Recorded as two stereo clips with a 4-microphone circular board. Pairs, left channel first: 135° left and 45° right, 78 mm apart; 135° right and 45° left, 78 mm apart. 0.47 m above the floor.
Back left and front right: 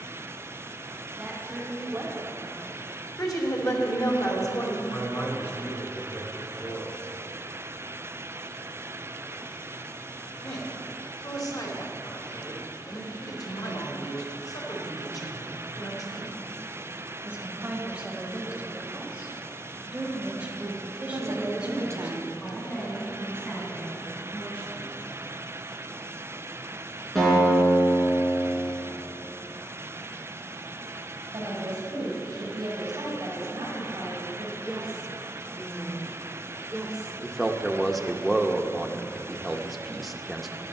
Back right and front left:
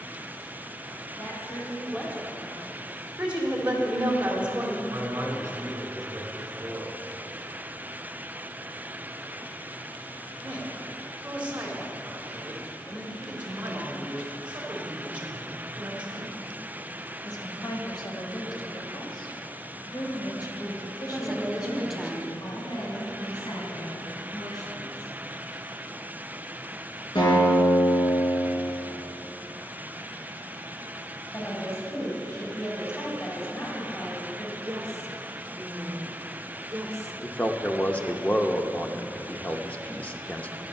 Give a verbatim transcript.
That certainly was it. Bridget had let them know how it's going. My mind was moving to get before. Hey, go aside that part, okay? And if you get to my ideas, separate the picture. Let's see. As we find our several figures with the pulse. Good nature with the fish at the dinner time. All day and Saturday. Motions. But on this food should be of the type that does not require a quick yes. Mm, yes. He felt there was a woe upon him if he held his peace against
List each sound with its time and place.
1.2 s a woman speaking: 125° right, 1.3 m; by 2.8 s 45° right, 1.7 m
3.2 s a woman speaking: 115° left, 2.5 m
4.9 s a man speaking: 90° left, 2.5 m
10.4 s a man speaking: 110° left, 2.5 m
17.2 s a woman speaking: 115° right, 2 m
21.1 s a woman speaking: 40° right, 1.6 m
22.4 s a woman speaking: 155° right, 4 m
27.1 s a guitar: 135° right, 4.5 m
31.3 s a woman speaking: 80° right, 3 m
34.6 s a woman speaking: 50° left, 1.1 m
37.2 s a man speaking: 135° right, 0.7 m